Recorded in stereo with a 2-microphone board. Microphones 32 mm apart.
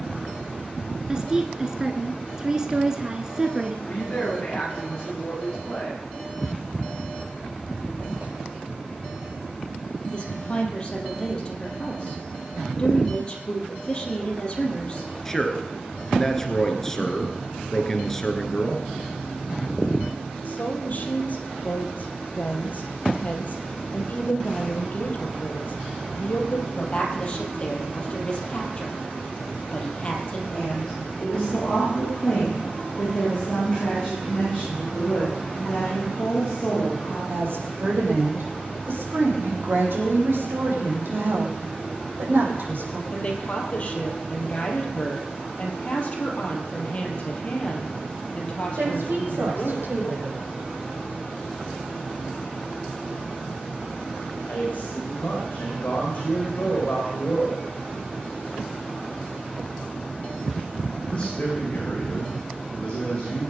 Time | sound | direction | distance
1.1 | a woman speaking | 20° right (ahead or behind) | 1.1 m
3.9 | a woman speaking | 30° left (ahead or behind) | 8.5 m
10.1 | a woman speaking | 30° left (ahead or behind) | 3.5 m
15.2 | a man speaking | 10° left (ahead or behind) | 1.7 m
20.4 | a woman speaking | 45° left (ahead or behind) | 2.5 m
26.7 | a woman speaking | 30° left (ahead or behind) | 3.5 m
30.5 | a woman speaking | 30° left (ahead or behind) | 9 m
37.3 | a woman speaking | 70° right (ahead or behind) | 5.5 m
43.1 | a woman speaking | 35° left (ahead or behind) | 3.5 m
48.8 | a woman speaking | 70° right (ahead or behind) | 4.5 m
54.5 | a man speaking | 50° left (ahead or behind) | 6 m
61.1 | a man speaking | 30° left (ahead or behind) | 7.5 m